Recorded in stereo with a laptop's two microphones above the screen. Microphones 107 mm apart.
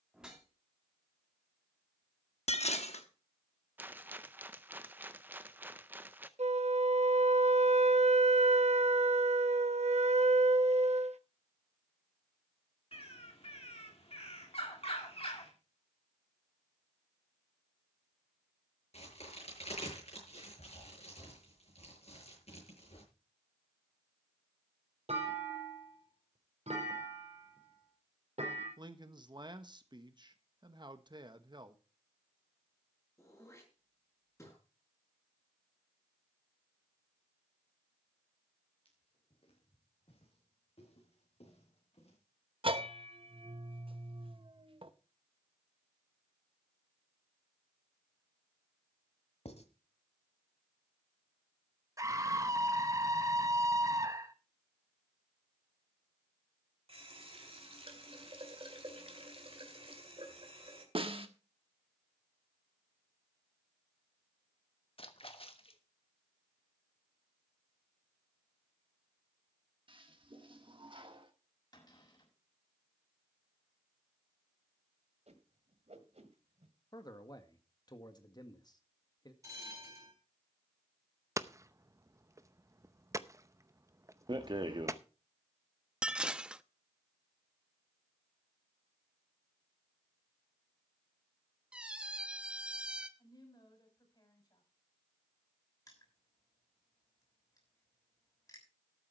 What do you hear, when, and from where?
0.1 s a whoosh: 5° right (ahead or behind), 2 m
2.5 s dishes clattering: 70° left (ahead or behind), 1.1 m
3.8 s a rattle: 15° right (ahead or behind), 0.6 m
6.4 s a flute: 80° right, 0.8 m
12.9 s a bird: 60° left (ahead or behind), 2.5 m
18.9 s a crack: 65° left (ahead or behind), 7 m
25.1 s a clunk: 75° right (ahead or behind), 5 m
28.8 s a man speaking: 40° right (ahead or behind), 1.3 m
33.2 s throat clearing: 30° left (ahead or behind), 5.5 m
38.9 s footsteps: 55° left (ahead or behind), 5.5 m; by 42.2 s 65° left (ahead or behind), 7 m
42.6 s a bell: 50° right (ahead or behind), 0.9 m
49.5 s writing: 65° left (ahead or behind), 1.6 m
52.0 s a scream: 30° right (ahead or behind), 1.1 m
56.9 s a running tap: 55° right (ahead or behind), 2 m
61.0 s a snare drum: 55° right (ahead or behind), 1.3 m
65.0 s a splash: 55° left (ahead or behind), 1.3 m
69.9 s a toilet flushing: 50° right (ahead or behind), 1.3 m
71.7 s a cupboard door: 40° left (ahead or behind), 7 m
75.3 s a whoosh: 70° right (ahead or behind), 1.6 m
76.9 s a man speaking: 40° left (ahead or behind), 1.7 m
79.4 s a bell: 30° right (ahead or behind), 4.5 m
81.4 s hammering: 25° right (ahead or behind), 0.7 m
84.3 s a rattle: 40° right (ahead or behind), 1.5 m
86.0 s dishes clattering: 10° right (ahead or behind), 0.5 m
91.7 s a squeak: 10° right (ahead or behind), 0.7 m
93.2 s a woman speaking: 35° left (ahead or behind), 7 m
95.9 s crushing: 35° left (ahead or behind), 6 m